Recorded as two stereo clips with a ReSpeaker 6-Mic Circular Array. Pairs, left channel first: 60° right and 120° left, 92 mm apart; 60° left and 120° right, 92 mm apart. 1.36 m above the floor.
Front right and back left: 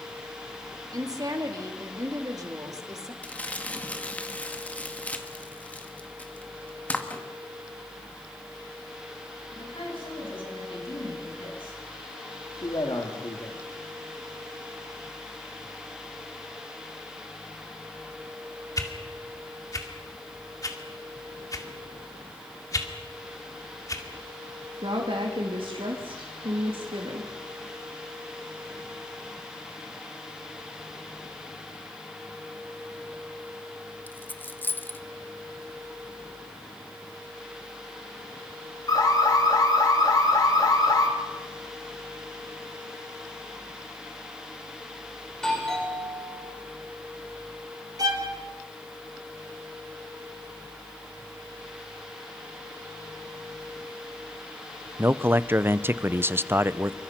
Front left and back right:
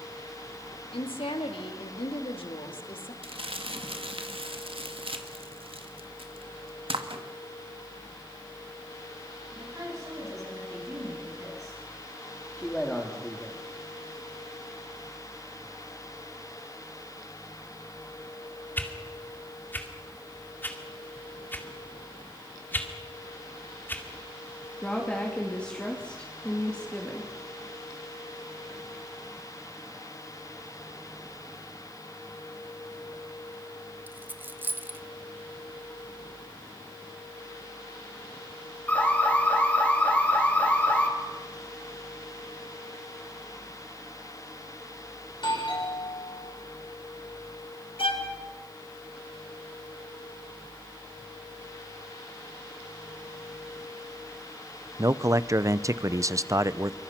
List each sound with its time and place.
0.9 s a woman speaking: 70° left, 2.5 m
3.2 s crumpling: 135° right, 1.9 m
9.5 s a woman speaking: 70° right, 9.5 m
12.6 s a man speaking: 25° right, 2.5 m
18.8 s a whoosh: 10° right, 2 m
24.8 s a woman speaking: 140° left, 2.5 m
34.1 s a dropped coin: 90° right, 1.2 m
38.9 s an alarm: 15° right, 3.5 m
45.3 s a doorbell: 25° left, 6 m
48.0 s a violin: 75° left, 3 m
55.0 s a man speaking: 175° right, 0.7 m